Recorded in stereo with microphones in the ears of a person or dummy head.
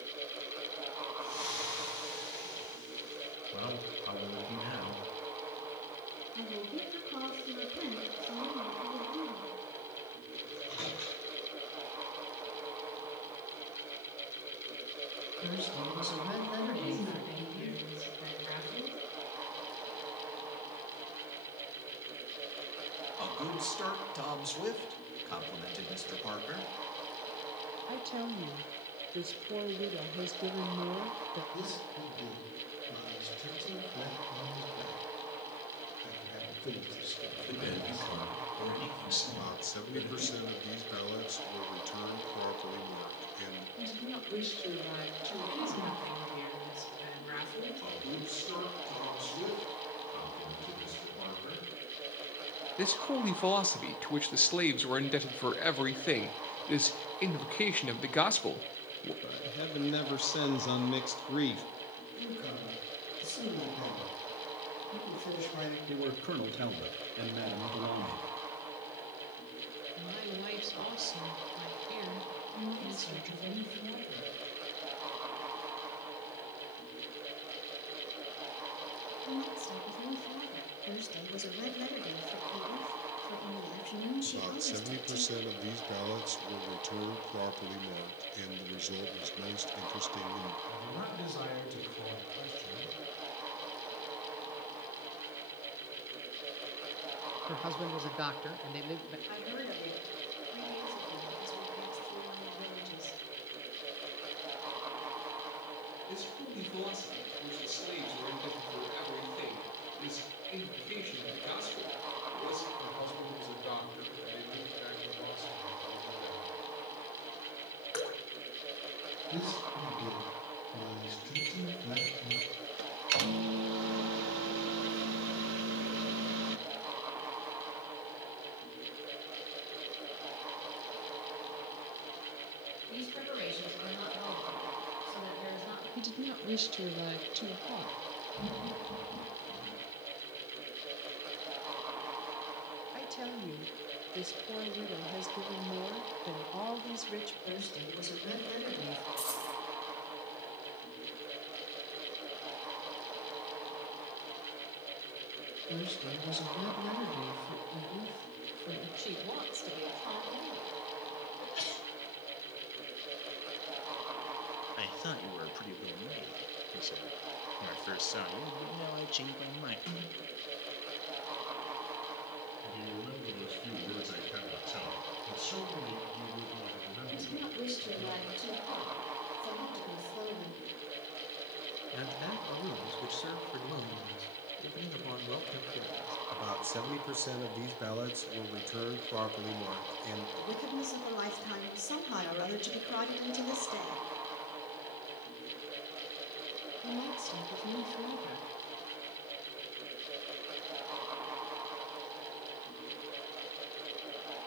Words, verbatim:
Well, I'll go with you now. I will get the cause to repent so long as you will do that. First, there was a red letter here. Not any here, Mister Crafton. A good start, Tom Swift, complimented Mister Parker. I tell you, this poor widow has given more than this will be my gentle flat on his back. I can have a thing to start. The dead become or anything small. About seventy percent of these ballots were returned properly marked. I do not wish to lie to There's nothing here, Mister Van Raffle. A good start, Tom Swift, complimented Mister Parker. This holy philosophy to which the slaves were indebted for everything, this invocation of the gospel. Heaven never sends unmixed grief. You come. See me again. You can finish writing. They were Colonel Talbot and Madame Trelawney. My wife's also, I fear, in search of anything like that. Let's start with my father. Thursday was a red letter day for Edith. For in the afternoon, she About seventy percent of these ballots were returned properly marked, and the result was most interesting. And I do not desire to call a question. Her husband was a doctor, and they lived. I heard of it. Three days ago, as we passed through one of the villages. This holy philosophy, which the slaves were indebted for everything, this invocation of the gospel. Was her husband was a doctor, and they lived back in the hospital. This will be my gentle flat. These preparations are not helpful, so that there is not. He did not wish to rely too hard. I tell you, this poor widow has given more than all these rich. Thursday was a red letter day. Thursday was a red letter day for Edith. For she wants to be a fine lady. I thought you were a pretty little maid, he said, when I first saw you, but now I changed my mind. Do you remember those few words I cannot tell? But certainly you would not have remembered. I do not wish to rely too hard, for not to be slowly. And that the rooms which served for dwelling rooms, depending upon well-kept gardens. About seventy percent of these ballots were returned properly marked, and the wickedness of a lifetime was somehow or other to be crowded into this day. You might start with me forever.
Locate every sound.
1.2 s a splash: 15° left (ahead or behind), 9 m
3.5 s a man speaking: 65° left (ahead or behind), 6 m
6.3 s a woman speaking: 10° right (ahead or behind), 2.5 m
10.5 s a microwave: 20° left (ahead or behind), 8.5 m
15.4 s a woman speaking: 5° left (ahead or behind), 5 m
16.7 s a woman speaking: 30° left (ahead or behind), 9.5 m
23.2 s a man speaking: 5° left (ahead or behind), 1.6 m
27.9 s a woman speaking: 30° right (ahead or behind), 0.6 m
31.5 s a man speaking: 45° left (ahead or behind), 3 m
37.4 s a man speaking: 50° left (ahead or behind), 4.5 m
39.3 s a man speaking: 60° left (ahead or behind), 1.5 m
43.8 s a woman speaking: 10° left (ahead or behind), 2.5 m
45.5 s a woman speaking: 80° left, 4.5 m
47.8 s a man speaking: 45° left (ahead or behind), 8 m
52.8 s a man speaking: 5° left (ahead or behind), 0.5 m
59.2 s a man speaking: 30° left (ahead or behind), 0.6 m
62.1 s a man speaking: 60° left (ahead or behind), 6 m
65.9 s a man speaking: 60° right (ahead or behind), 0.9 m
70.0 s a woman speaking: 60° right (ahead or behind), 1.3 m
72.5 s a woman speaking: 40° left (ahead or behind), 5.5 m
79.2 s a woman speaking: 70° left (ahead or behind), 1.9 m
80.9 s a woman speaking: 60° left (ahead or behind), 1.4 m
84.2 s a man speaking: 40° right (ahead or behind), 0.5 m
90.7 s a man speaking: 80° left, 5 m
97.5 s a man speaking: 10° right (ahead or behind), 0.8 m
99.3 s a woman speaking: 75° left (ahead or behind), 3 m
106.1 s a man speaking: 35° left (ahead or behind), 6.5 m
112.8 s a man speaking: 65° left (ahead or behind), 4.5 m
117.9 s dripping: 30° left (ahead or behind), 1.4 m
119.3 s a man speaking: 15° left (ahead or behind), 3 m
121.3 s a microwave: 70° right (ahead or behind), 0.8 m
132.9 s a woman speaking: 30° left (ahead or behind), 7 m
135.9 s a woman speaking: 40° right (ahead or behind), 1.0 m
138.4 s laughter: 10° left (ahead or behind), 6.5 m
142.9 s a woman speaking: 5° right (ahead or behind), 0.9 m
147.4 s a woman speaking: 70° left (ahead or behind), 4 m
149.2 s a dropped coin: 40° left (ahead or behind), 4 m
155.7 s a woman speaking: 65° left (ahead or behind), 2.5 m
159.0 s a woman speaking: 35° right (ahead or behind), 1.3 m
161.4 s a sneeze: 80° left, 3.5 m
164.8 s a man speaking: 45° left (ahead or behind), 0.7 m
169.9 s a snare drum: 40° left (ahead or behind), 3.5 m
172.6 s a man speaking: 10° left (ahead or behind), 7 m
177.1 s a woman speaking: 25° left (ahead or behind), 2.5 m
181.9 s a man speaking: 60° left (ahead or behind), 1.4 m
186.3 s a man speaking: 15° right (ahead or behind), 0.8 m
190.4 s a woman speaking: 60° left (ahead or behind), 2.0 m
196.8 s a woman speaking: 65° left (ahead or behind), 2 m